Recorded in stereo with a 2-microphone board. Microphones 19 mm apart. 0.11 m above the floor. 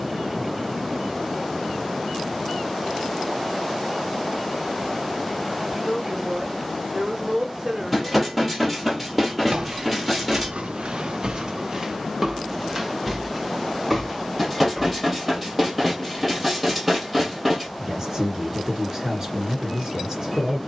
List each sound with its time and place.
5.7 s a woman speaking: 55° right (ahead or behind), 2 m; by 8.9 s 15° right (ahead or behind), 1.5 m
7.9 s dishes clattering: 5° right (ahead or behind), 1.9 m
9.5 s footsteps: 50° right (ahead or behind), 0.7 m; by 15.4 s 5° right (ahead or behind), 2.5 m
14.4 s dishes clattering: 5° right (ahead or behind), 2.5 m
17.8 s a man speaking: 25° right (ahead or behind), 1.3 m